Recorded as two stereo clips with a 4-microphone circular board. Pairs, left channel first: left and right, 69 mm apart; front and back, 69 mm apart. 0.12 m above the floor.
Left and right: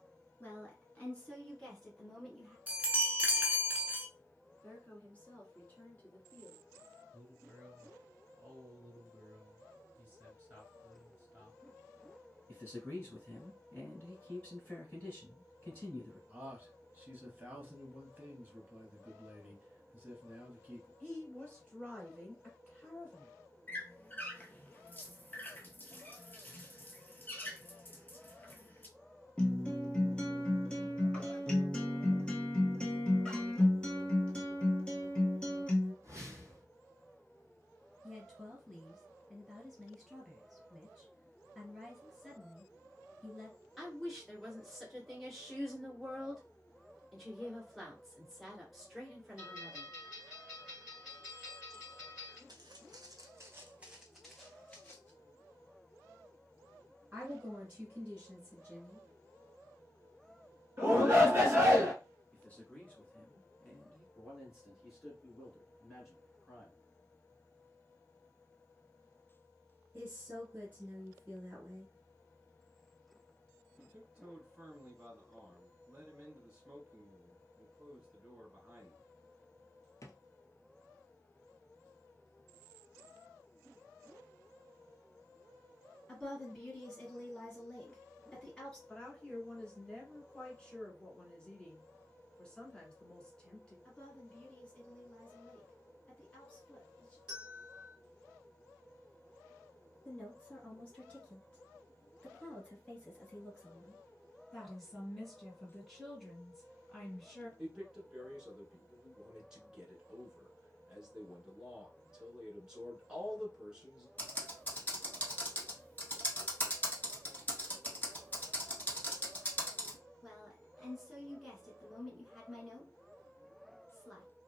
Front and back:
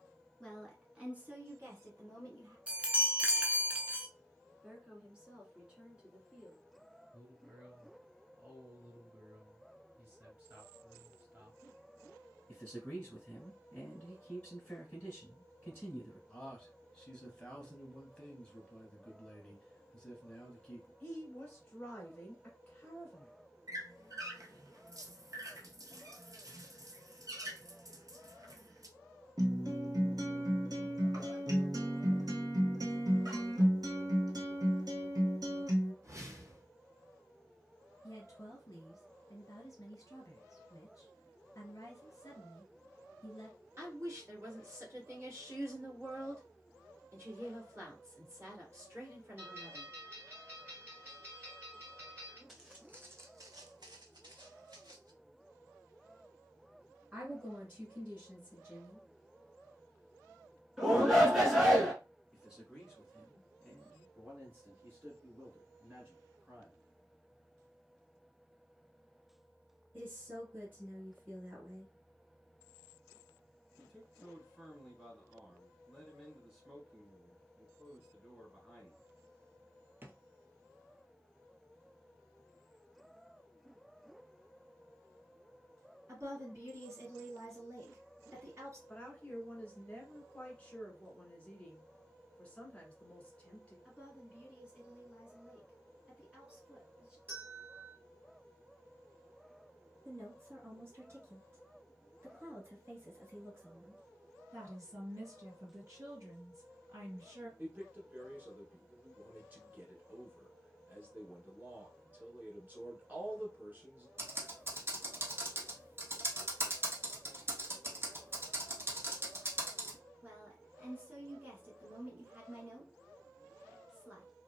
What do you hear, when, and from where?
0.4 s a woman speaking: 70° left, 1.2 m; by 2.6 s 175° left, 1.9 m
2.7 s a chime: 130° right, 0.6 m
4.6 s a woman speaking: 120° left, 1.3 m
7.1 s a man speaking: 135° right, 1.7 m
12.5 s a man speaking: 55° left, 1.6 m
16.3 s a man speaking: 65° right, 1.1 m
21.0 s a woman speaking: 40° left, 1.4 m
23.7 s a squeak: 150° left, 0.6 m
29.4 s a guitar: 165° left, 0.9 m
36.0 s a whoosh: 135° right, 0.9 m
38.0 s a woman speaking: straight ahead, 1.5 m
43.8 s a woman speaking: 175° right, 1.7 m
49.4 s a bell: 160° right, 1.9 m
52.5 s footsteps: 95° right, 0.7 m; by 55.1 s 160° left, 1.0 m
57.1 s a woman speaking: 140° right, 1.6 m
60.8 s a shout: 110° right, 1.8 m
62.3 s a man speaking: 100° left, 1.3 m
64.2 s a man speaking: 170° right, 1.5 m
69.9 s a woman speaking: 140° right, 1.2 m
73.8 s a man speaking: 115° right, 1.1 m
80.0 s a drawer: 120° left, 0.6 m
86.1 s a woman speaking: 165° left, 1.9 m
88.9 s a woman speaking: 35° left, 1.1 m
93.8 s a woman speaking: 125° left, 1.4 m
97.3 s a bell: 155° right, 1.9 m
100.0 s a woman speaking: 150° left, 1.6 m
104.5 s a woman speaking: 175° left, 2.5 m
107.6 s a man speaking: 155° right, 1.1 m
114.2 s typing on a keyboard: 145° left, 0.8 m
120.2 s a woman speaking: 170° right, 1.1 m